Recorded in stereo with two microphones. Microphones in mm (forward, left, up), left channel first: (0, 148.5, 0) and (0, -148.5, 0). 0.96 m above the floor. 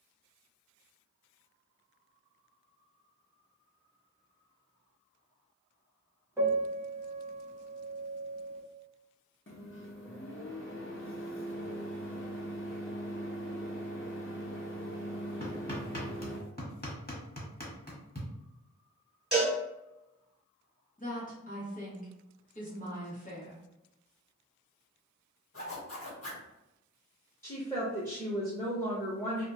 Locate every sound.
6.4 s a piano: 10° right (ahead or behind), 1.0 m
9.5 s a microwave: 40° left (ahead or behind), 0.6 m
15.4 s hammering: 30° left (ahead or behind), 1.0 m
19.3 s a cowbell: centre (ahead or behind), 1.6 m
21.0 s a woman speaking: 25° left (ahead or behind), 1.2 m
25.5 s a zipper: 45° left (ahead or behind), 1.5 m
27.4 s a woman speaking: 10° left (ahead or behind), 0.7 m